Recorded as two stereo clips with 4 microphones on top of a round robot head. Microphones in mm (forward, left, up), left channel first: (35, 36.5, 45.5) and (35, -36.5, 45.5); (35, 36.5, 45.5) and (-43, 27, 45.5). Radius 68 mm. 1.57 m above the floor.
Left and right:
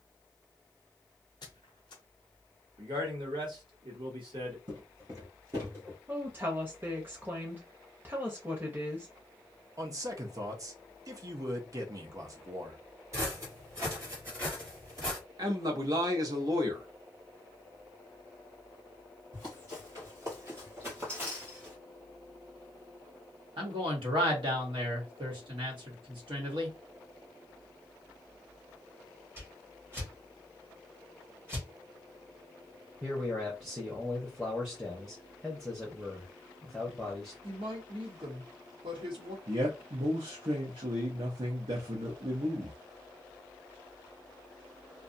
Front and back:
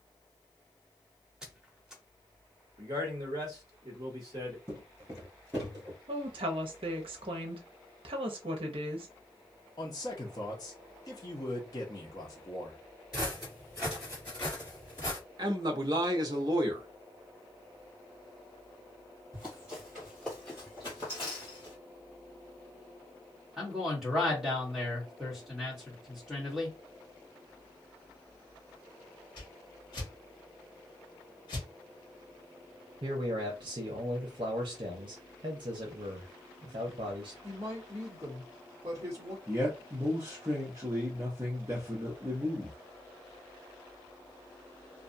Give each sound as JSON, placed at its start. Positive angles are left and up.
{"t": 1.4, "sound": "a squeak", "azimuth_deg": 110, "distance_m": 0.5}
{"t": 2.8, "sound": "a man speaking", "azimuth_deg": -120, "distance_m": 1.0}
{"t": 4.7, "sound": "footsteps", "azimuth_deg": -120, "distance_m": 1.9}
{"t": 6.1, "sound": "a woman speaking", "azimuth_deg": -160, "distance_m": 0.6}
{"t": 9.8, "sound": "a man speaking", "azimuth_deg": -45, "distance_m": 0.8}
{"t": 13.1, "sound": "footsteps", "azimuth_deg": -95, "distance_m": 1.6}
{"t": 15.4, "sound": "a man speaking", "azimuth_deg": -130, "distance_m": 0.6}
{"t": 19.3, "sound": "running footsteps", "azimuth_deg": -100, "distance_m": 1.9}
{"t": 23.6, "sound": "a man speaking", "azimuth_deg": -85, "distance_m": 1.3}
{"t": 29.4, "sound": "a whoosh", "azimuth_deg": -30, "distance_m": 1.3}
{"t": 33.0, "sound": "a man speaking", "azimuth_deg": 180, "distance_m": 0.6}
{"t": 37.4, "sound": "a woman speaking", "azimuth_deg": -110, "distance_m": 1.0}
{"t": 39.5, "sound": "a man speaking", "azimuth_deg": -105, "distance_m": 0.6}